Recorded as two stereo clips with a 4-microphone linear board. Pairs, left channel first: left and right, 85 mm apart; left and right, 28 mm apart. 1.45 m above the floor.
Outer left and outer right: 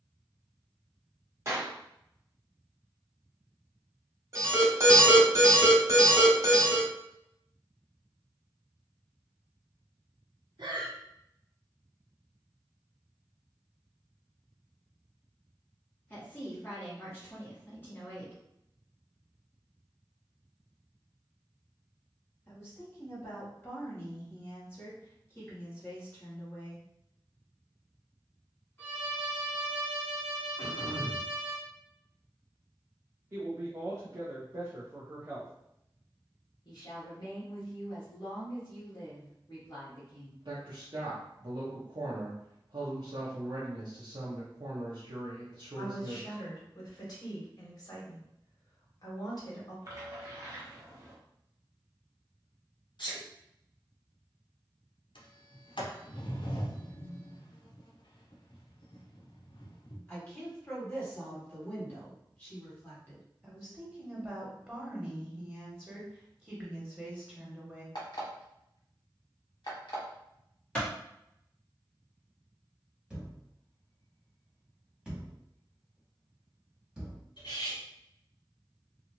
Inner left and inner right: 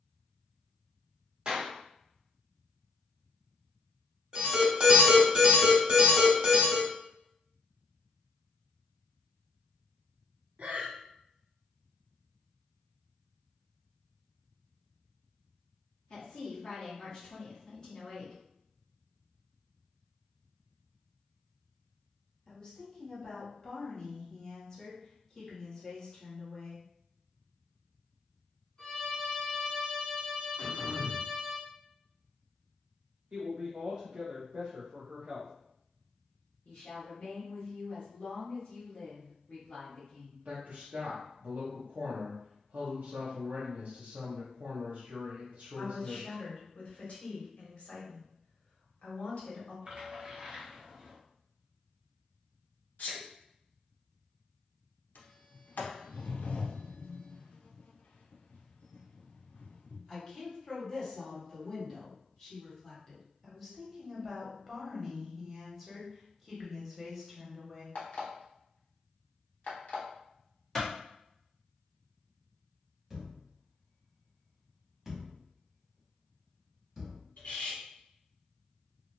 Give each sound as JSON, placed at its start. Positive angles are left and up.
{"t": 1.4, "sound": "a clap", "side_deg": -35, "distance_m": 1.2}
{"t": 4.3, "sound": "an alarm", "side_deg": -35, "distance_m": 1.2}
{"t": 10.6, "sound": "breathing", "side_deg": -60, "distance_m": 0.7}
{"t": 16.1, "sound": "a woman speaking", "side_deg": 20, "distance_m": 1.3}
{"t": 22.5, "sound": "a woman speaking", "side_deg": 25, "distance_m": 1.4}
{"t": 28.8, "sound": "a violin", "side_deg": 25, "distance_m": 1.4}
{"t": 30.6, "sound": "throat clearing", "side_deg": 20, "distance_m": 1.5}
{"t": 33.3, "sound": "a woman speaking", "side_deg": -35, "distance_m": 0.6}
{"t": 36.6, "sound": "a woman speaking", "side_deg": 60, "distance_m": 1.0}
{"t": 40.5, "sound": "a man speaking", "side_deg": -60, "distance_m": 0.7}
{"t": 45.8, "sound": "a woman speaking", "side_deg": 50, "distance_m": 1.4}
{"t": 49.9, "sound": "a splash", "side_deg": -40, "distance_m": 1.1}
{"t": 53.0, "sound": "a sneeze", "side_deg": 70, "distance_m": 1.6}
{"t": 55.1, "sound": "a sliding door", "side_deg": 85, "distance_m": 0.6}
{"t": 60.1, "sound": "a woman speaking", "side_deg": 20, "distance_m": 1.8}
{"t": 63.4, "sound": "a woman speaking", "side_deg": -15, "distance_m": 0.8}
{"t": 68.0, "sound": "an alarm clock", "side_deg": 65, "distance_m": 1.3}
{"t": 70.8, "sound": "a clap", "side_deg": 15, "distance_m": 1.3}
{"t": 73.1, "sound": "a thud", "side_deg": -10, "distance_m": 1.3}
{"t": 77.4, "sound": "cutlery clinking", "side_deg": 60, "distance_m": 1.4}